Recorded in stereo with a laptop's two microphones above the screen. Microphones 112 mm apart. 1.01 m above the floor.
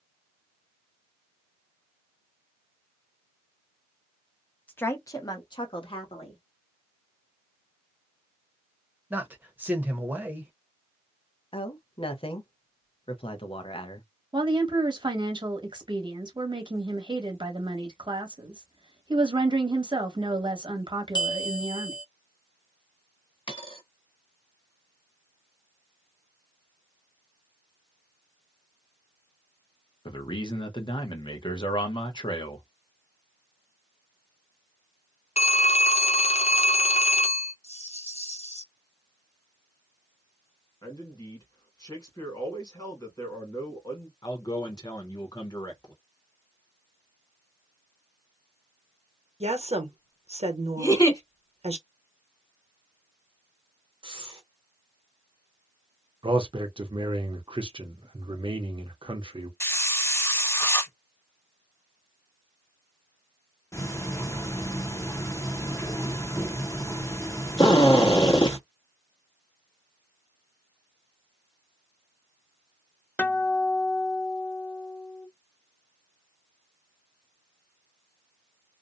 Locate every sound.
4.7 s a woman speaking: 15° left (ahead or behind), 0.7 m; by 6.4 s 60° left (ahead or behind), 1.3 m
9.1 s a man speaking: 15° right (ahead or behind), 0.7 m
11.5 s a man speaking: 50° left (ahead or behind), 0.6 m
14.3 s a woman speaking: 45° right (ahead or behind), 1.0 m
21.1 s a bell: 40° left (ahead or behind), 0.7 m
23.5 s a dropped coin: 50° left (ahead or behind), 1.3 m
30.1 s a man speaking: 45° left (ahead or behind), 0.7 m
35.4 s a phone ringing: 75° left (ahead or behind), 0.5 m
37.6 s a rattle: 65° left (ahead or behind), 1.2 m
40.8 s a man speaking: 35° left (ahead or behind), 1.3 m
44.2 s a man speaking: 35° left (ahead or behind), 0.8 m
49.4 s a woman speaking: 70° right (ahead or behind), 0.9 m
50.8 s a giggle: 35° left (ahead or behind), 0.9 m
54.0 s breathing: 50° right (ahead or behind), 1.0 m
56.2 s a man speaking: 50° right (ahead or behind), 0.6 m
59.6 s a hiss: 20° left (ahead or behind), 0.5 m
63.7 s ticking: 25° left (ahead or behind), 0.5 m
67.6 s a drill: 40° left (ahead or behind), 1.0 m
73.2 s a guitar: 15° left (ahead or behind), 0.6 m